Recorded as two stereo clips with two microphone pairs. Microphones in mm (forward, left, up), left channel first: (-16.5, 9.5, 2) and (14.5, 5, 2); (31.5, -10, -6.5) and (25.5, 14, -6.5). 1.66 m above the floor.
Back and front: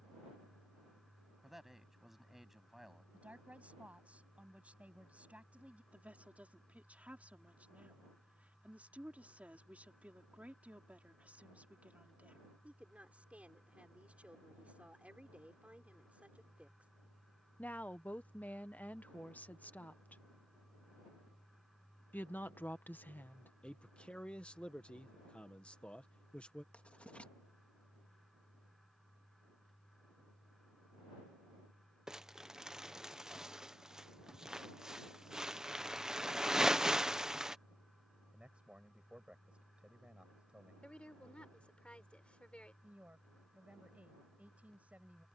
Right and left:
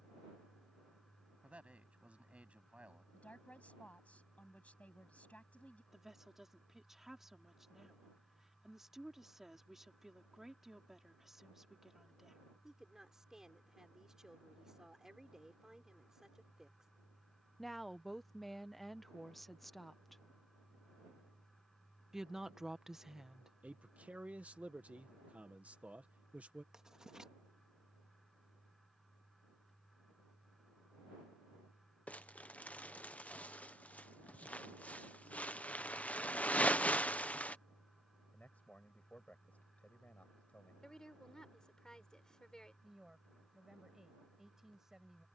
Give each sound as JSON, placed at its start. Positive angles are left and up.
{"t": 1.4, "sound": "a man speaking", "azimuth_deg": 75}
{"t": 3.1, "sound": "a woman speaking", "azimuth_deg": -50}
{"t": 5.9, "sound": "a woman speaking", "azimuth_deg": 30}
{"t": 12.6, "sound": "a woman speaking", "azimuth_deg": 35}
{"t": 17.6, "sound": "a woman speaking", "azimuth_deg": -160}
{"t": 22.1, "sound": "a woman speaking", "azimuth_deg": 175}
{"t": 23.6, "sound": "a man speaking", "azimuth_deg": 120}
{"t": 26.7, "sound": "writing", "azimuth_deg": 160}
{"t": 32.1, "sound": "crumpling", "azimuth_deg": -80}
{"t": 38.3, "sound": "a man speaking", "azimuth_deg": -60}
{"t": 40.8, "sound": "a woman speaking", "azimuth_deg": -135}
{"t": 42.8, "sound": "a woman speaking", "azimuth_deg": 30}